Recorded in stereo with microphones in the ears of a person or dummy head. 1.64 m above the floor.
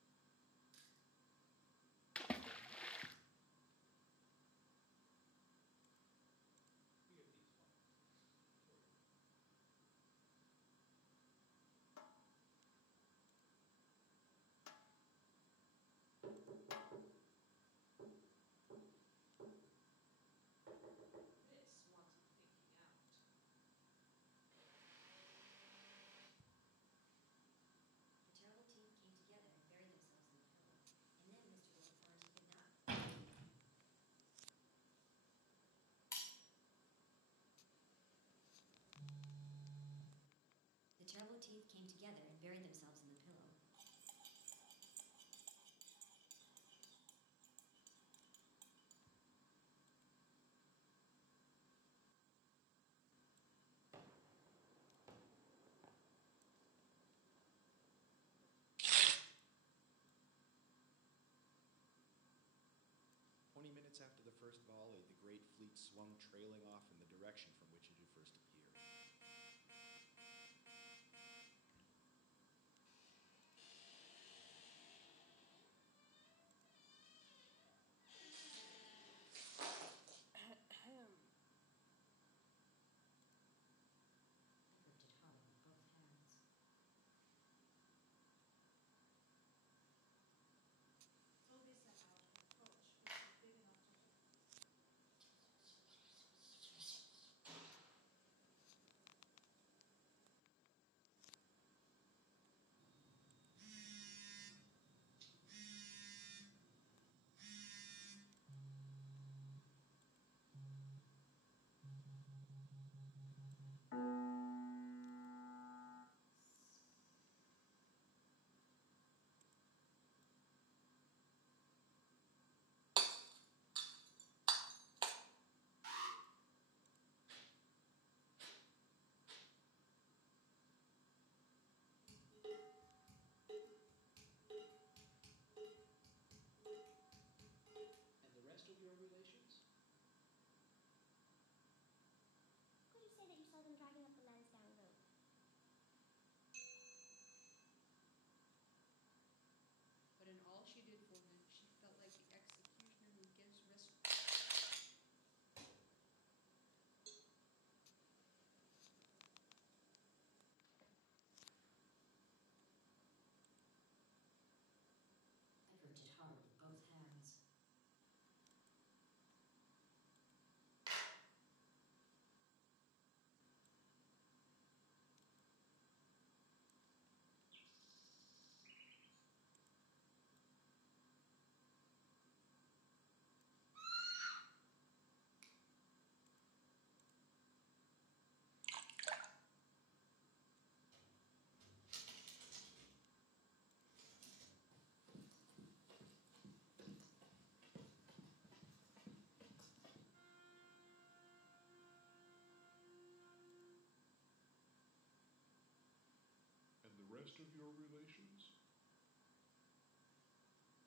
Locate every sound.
0.7 s chewing: 85° right, 2.5 m
2.1 s a splash: 5° left (ahead or behind), 0.6 m
7.1 s a man speaking: 10° right (ahead or behind), 3 m
12.0 s a cupboard door: 80° left, 0.5 m
16.2 s knocking: 55° right (ahead or behind), 5 m
21.4 s a woman speaking: 75° right (ahead or behind), 5.5 m
24.5 s a blender: 10° right (ahead or behind), 1.0 m
26.4 s ticking: 30° right (ahead or behind), 0.9 m
28.3 s a woman speaking: 60° right (ahead or behind), 3.5 m
32.9 s a door slam: 45° right (ahead or behind), 2 m
36.1 s breaking glass: 20° left (ahead or behind), 2.5 m
38.8 s a phone buzzing: 20° left (ahead or behind), 2 m
41.0 s a woman speaking: 80° right, 1.6 m
43.7 s cutlery clinking: 20° right (ahead or behind), 1.0 m
49.1 s ticking: 5° right (ahead or behind), 0.5 m
53.9 s a gunshot: 15° right (ahead or behind), 0.7 m
58.8 s tearing paper: 40° right (ahead or behind), 0.6 m
63.5 s a man speaking: 50° right (ahead or behind), 1.0 m
68.8 s an alarm clock: 10° right (ahead or behind), 0.8 m
71.7 s a squeak: 40° left (ahead or behind), 0.9 m
78.3 s footsteps: 40° right (ahead or behind), 4.5 m; by 80.2 s 55° right (ahead or behind), 4.5 m
80.3 s throat clearing: 15° right (ahead or behind), 0.5 m
84.7 s a woman speaking: 75° left (ahead or behind), 1.1 m
91.4 s a woman speaking: 75° right (ahead or behind), 5 m
93.1 s a clap: 5° right (ahead or behind), 2 m
95.2 s whispering: 5° right (ahead or behind), 1.4 m
97.4 s a gunshot: 10° right (ahead or behind), 3 m
102.8 s a phone buzzing: 55° right (ahead or behind), 1.8 m
108.3 s a phone buzzing: 20° right (ahead or behind), 0.9 m
113.9 s a piano: 50° left (ahead or behind), 2 m
116.3 s whispering: 70° left (ahead or behind), 1.9 m
123.0 s hammering: 25° right (ahead or behind), 1.2 m
125.8 s an alarm: 55° right (ahead or behind), 7 m
127.3 s a whoosh: 55° right (ahead or behind), 1.4 m
132.1 s dishes clattering: 25° right (ahead or behind), 3.5 m
138.2 s a man speaking: 20° right (ahead or behind), 2.5 m
142.9 s a woman speaking: 20° left (ahead or behind), 1.1 m
146.5 s a bell: 85° right, 6 m
150.2 s a woman speaking: 50° left (ahead or behind), 1.5 m
154.0 s a camera shutter: 10° right (ahead or behind), 0.9 m
155.6 s a thud: 15° right (ahead or behind), 3.5 m
157.1 s a cowbell: 35° right (ahead or behind), 1.0 m
160.6 s a splash: 20° left (ahead or behind), 3 m
165.7 s a woman speaking: 85° right, 5 m
170.9 s a clap: 30° right (ahead or behind), 4 m
177.5 s a bird: 15° right (ahead or behind), 3.5 m
183.7 s a scream: 75° right (ahead or behind), 5 m
185.4 s a finger snap: 60° right (ahead or behind), 1.3 m
188.6 s dripping: 25° right (ahead or behind), 0.6 m
190.9 s a cupboard door: 45° right (ahead or behind), 5.5 m
194.7 s running footsteps: 60° right (ahead or behind), 4 m; by 200.0 s 20° left (ahead or behind), 2 m
200.1 s a flute: 40° right (ahead or behind), 2.0 m
206.8 s a man speaking: 5° right (ahead or behind), 1.2 m